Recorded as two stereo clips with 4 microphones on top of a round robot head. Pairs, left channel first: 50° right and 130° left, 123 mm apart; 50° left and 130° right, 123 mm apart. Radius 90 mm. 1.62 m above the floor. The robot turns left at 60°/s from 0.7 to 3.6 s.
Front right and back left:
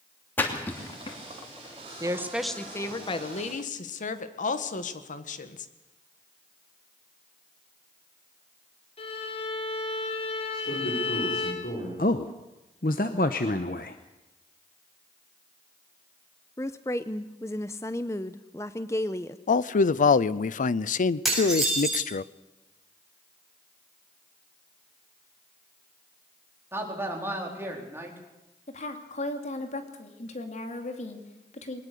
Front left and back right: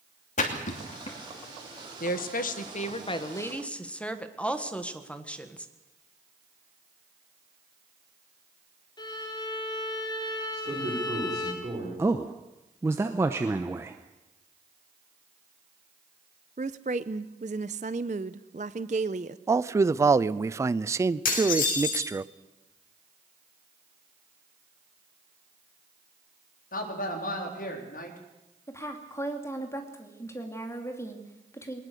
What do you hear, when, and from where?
0.4 s a splash: 25° left, 2.5 m; by 1.2 s 5° right, 2.5 m
2.0 s a woman speaking: 65° left, 1.6 m; by 5.7 s 30° right, 1.6 m
9.0 s a violin: 5° right, 4.5 m
10.5 s a man speaking: 70° right, 6.5 m
12.0 s a man speaking: 60° right, 0.8 m
16.6 s a woman speaking: 115° right, 0.6 m
19.5 s a man speaking: 60° right, 0.7 m
21.2 s dishes clattering: 40° left, 7.5 m
26.7 s a man speaking: 55° left, 4.5 m
28.7 s a woman speaking: 20° right, 2.5 m